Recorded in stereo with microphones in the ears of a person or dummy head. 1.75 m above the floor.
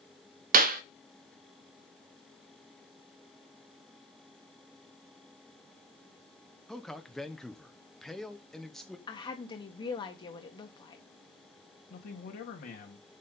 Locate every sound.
0.5 s a clap: 55° right (ahead or behind), 0.8 m
6.7 s a man speaking: centre (ahead or behind), 0.8 m
9.1 s a woman speaking: 25° left (ahead or behind), 1.7 m
11.9 s a man speaking: 55° left (ahead or behind), 2 m